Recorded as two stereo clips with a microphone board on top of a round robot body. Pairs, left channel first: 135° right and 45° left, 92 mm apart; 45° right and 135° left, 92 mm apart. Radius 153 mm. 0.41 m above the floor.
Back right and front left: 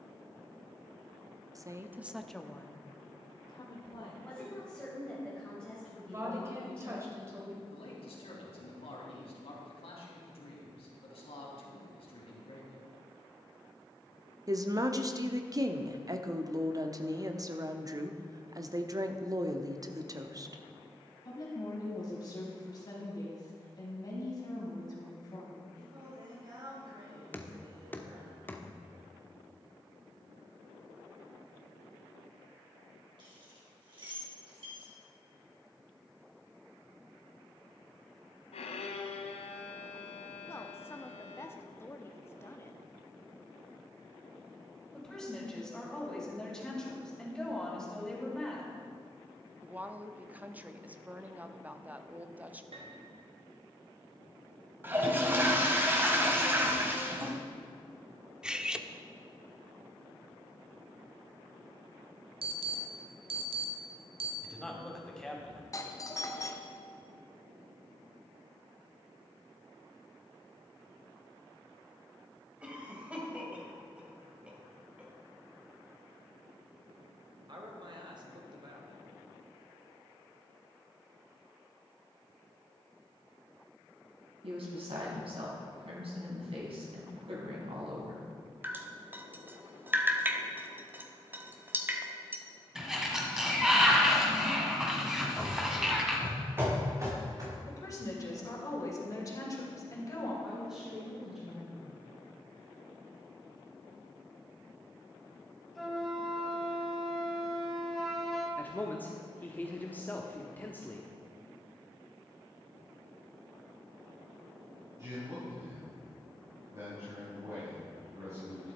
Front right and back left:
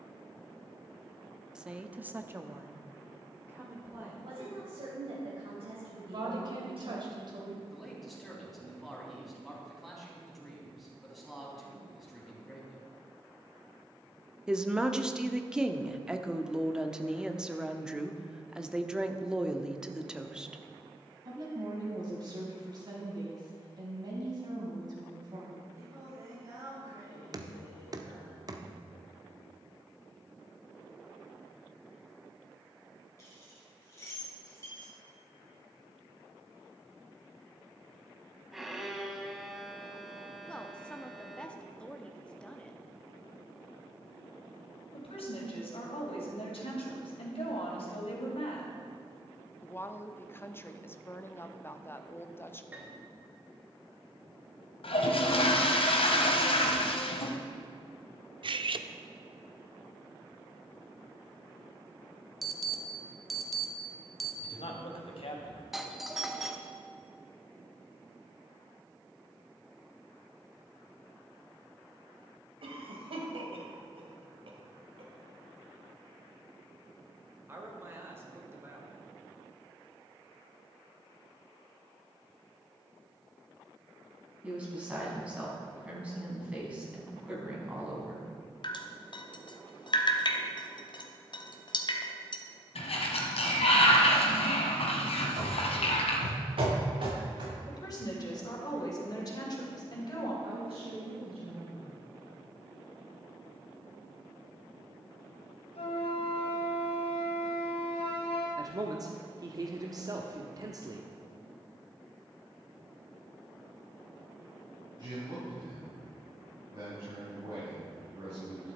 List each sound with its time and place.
1.6 s a woman speaking: 60° left, 1.1 m; by 4.1 s 160° right, 2 m
4.2 s a woman speaking: 145° left, 3 m
6.0 s a woman speaking: 105° left, 3 m
7.7 s a man speaking: 135° right, 3.5 m
14.5 s a woman speaking: 55° left, 1.1 m
21.2 s a woman speaking: straight behind, 3.5 m
25.7 s singing: 85° left, 4 m
27.3 s knocking: 160° left, 1.2 m
33.2 s keys jangling: 10° left, 4 m
38.5 s a violin: 140° right, 0.7 m
40.5 s a woman speaking: 115° right, 1.0 m
44.9 s a woman speaking: 50° right, 2.5 m
49.6 s a woman speaking: 10° right, 1.0 m
52.7 s a piano: 60° left, 2.0 m
54.8 s a toilet flushing: 25° right, 1.3 m
58.4 s cutlery clinking: 125° left, 0.7 m
62.4 s an alarm: 45° left, 1.4 m
64.4 s a man speaking: 50° right, 2.5 m
65.7 s a doorbell: 140° right, 1.4 m
72.6 s a cough: 120° left, 3 m
77.5 s a man speaking: 75° left, 2.5 m
84.4 s a woman speaking: 60° left, 4 m
88.6 s dripping: 20° right, 1.2 m
92.8 s a sliding door: 40° right, 1.8 m
95.4 s running footsteps: 130° left, 5 m; by 97.5 s 95° left, 5 m
97.7 s a woman speaking: 90° right, 3 m
100.4 s a woman speaking: 130° left, 4 m
105.8 s a flute: 45° right, 2.5 m
108.6 s a man speaking: 160° left, 1.2 m
115.0 s a man speaking: 100° left, 5 m